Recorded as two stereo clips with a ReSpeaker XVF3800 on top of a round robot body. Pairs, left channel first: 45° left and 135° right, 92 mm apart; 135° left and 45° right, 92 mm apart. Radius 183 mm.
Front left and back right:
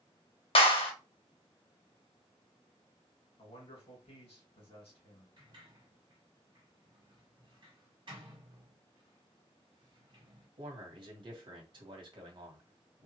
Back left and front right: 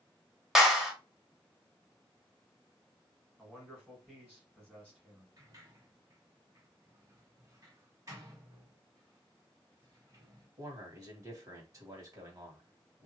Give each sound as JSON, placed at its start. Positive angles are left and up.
{"t": 0.6, "sound": "a clap", "azimuth_deg": 40, "distance_m": 1.1}
{"t": 3.4, "sound": "a man speaking", "azimuth_deg": 30, "distance_m": 2.0}
{"t": 5.4, "sound": "a sliding door", "azimuth_deg": -95, "distance_m": 1.6}
{"t": 10.6, "sound": "a man speaking", "azimuth_deg": -100, "distance_m": 1.6}